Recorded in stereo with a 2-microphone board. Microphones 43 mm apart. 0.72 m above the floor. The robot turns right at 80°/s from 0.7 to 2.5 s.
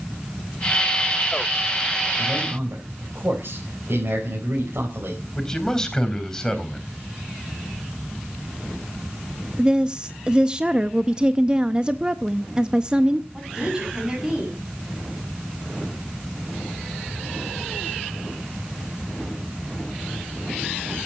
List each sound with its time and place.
2.2 s a man speaking: 80° right, 4 m; by 5.2 s 65° right (ahead or behind), 4 m
5.3 s a man speaking: 10° left (ahead or behind), 4 m
9.6 s a woman speaking: 25° right (ahead or behind), 0.7 m
13.3 s a woman speaking: 15° right (ahead or behind), 7.5 m